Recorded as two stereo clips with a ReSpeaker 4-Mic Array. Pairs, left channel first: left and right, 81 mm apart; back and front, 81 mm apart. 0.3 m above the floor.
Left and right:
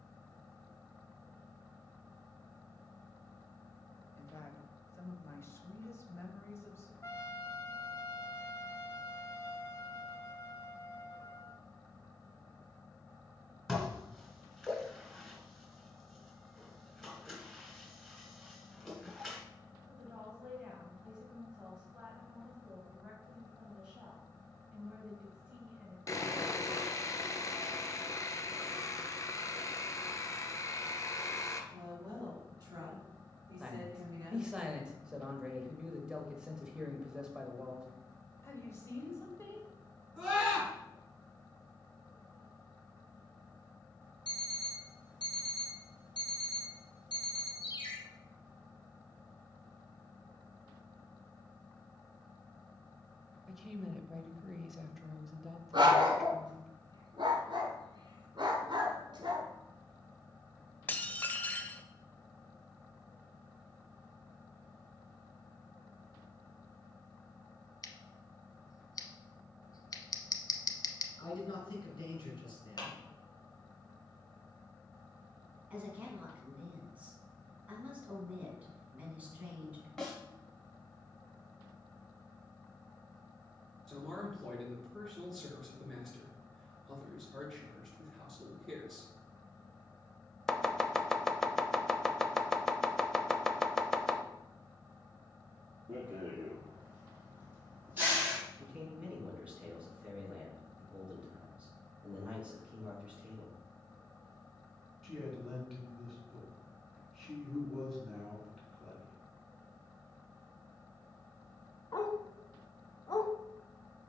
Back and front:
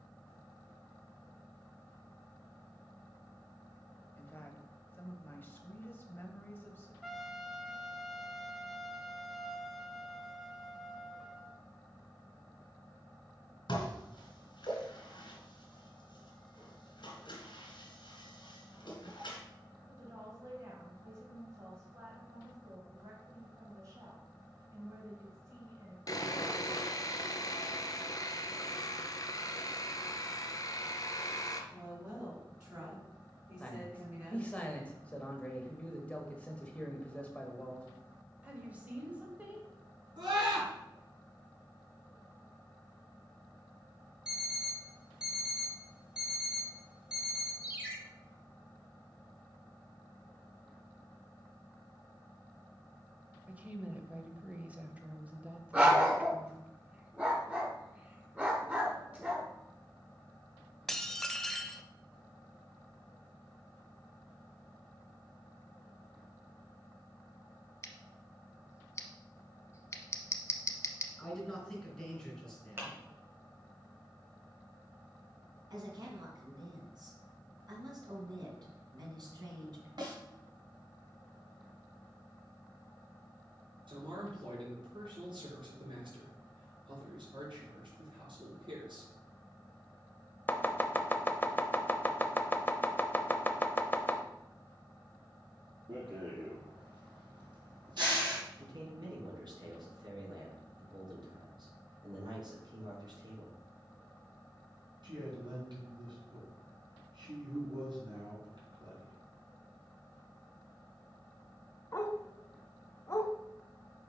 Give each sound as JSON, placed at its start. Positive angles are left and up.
{"t": 4.2, "sound": "a woman speaking", "azimuth_deg": 125, "distance_m": 1.1}
{"t": 7.0, "sound": "a trumpet", "azimuth_deg": 85, "distance_m": 0.6}
{"t": 13.7, "sound": "dishes clattering", "azimuth_deg": 175, "distance_m": 1.9}
{"t": 19.9, "sound": "a woman speaking", "azimuth_deg": -15, "distance_m": 1.8}
{"t": 26.1, "sound": "sawing", "azimuth_deg": 140, "distance_m": 0.8}
{"t": 31.7, "sound": "a woman speaking", "azimuth_deg": -40, "distance_m": 3.0}
{"t": 33.6, "sound": "a man speaking", "azimuth_deg": -145, "distance_m": 1.2}
{"t": 38.4, "sound": "a woman speaking", "azimuth_deg": 60, "distance_m": 1.7}
{"t": 40.2, "sound": "a scream", "azimuth_deg": -10, "distance_m": 4.0}
{"t": 44.2, "sound": "an alarm clock", "azimuth_deg": 80, "distance_m": 3.0}
{"t": 47.6, "sound": "a ringtone", "azimuth_deg": 80, "distance_m": 2.5}
{"t": 53.5, "sound": "a woman speaking", "azimuth_deg": -10, "distance_m": 0.9}
{"t": 55.7, "sound": "a dog barking", "azimuth_deg": -70, "distance_m": 1.4}
{"t": 60.9, "sound": "dishes clattering", "azimuth_deg": 105, "distance_m": 0.5}
{"t": 67.8, "sound": "scissors", "azimuth_deg": 130, "distance_m": 0.8}
{"t": 71.2, "sound": "a man speaking", "azimuth_deg": 100, "distance_m": 3.5}
{"t": 72.8, "sound": "a clap", "azimuth_deg": 60, "distance_m": 2.5}
{"t": 75.7, "sound": "a woman speaking", "azimuth_deg": -20, "distance_m": 2.5}
{"t": 80.0, "sound": "a snare drum", "azimuth_deg": 5, "distance_m": 2.0}
{"t": 83.9, "sound": "a man speaking", "azimuth_deg": 0, "distance_m": 4.0}
{"t": 90.5, "sound": "chopping", "azimuth_deg": 170, "distance_m": 0.6}
{"t": 95.9, "sound": "a rattle", "azimuth_deg": -25, "distance_m": 3.5}
{"t": 98.5, "sound": "a man speaking", "azimuth_deg": -15, "distance_m": 3.5}
{"t": 105.0, "sound": "a man speaking", "azimuth_deg": 0, "distance_m": 3.5}
{"t": 111.9, "sound": "a dog barking", "azimuth_deg": 125, "distance_m": 0.7}